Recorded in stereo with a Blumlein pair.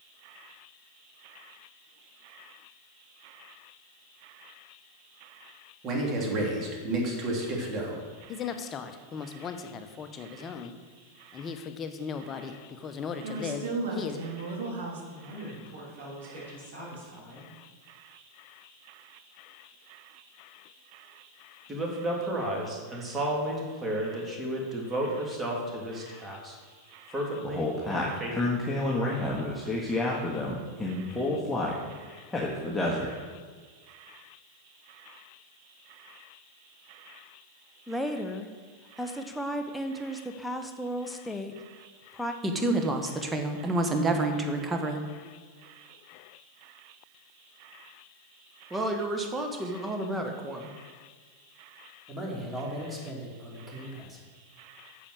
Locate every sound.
5.8 s a man speaking: 30° right, 3 m
8.3 s a woman speaking: 25° left, 1.0 m
13.2 s a woman speaking: 60° right, 2.5 m
15.1 s a woman speaking: 60° right, 5 m
21.7 s a man speaking: 15° right, 3 m
27.4 s a man speaking: 5° left, 1.6 m
37.9 s a woman speaking: 5° left, 1.0 m
42.4 s a woman speaking: 15° right, 1.4 m
48.7 s a woman speaking: 15° right, 1.6 m
52.1 s a man speaking: 10° right, 3 m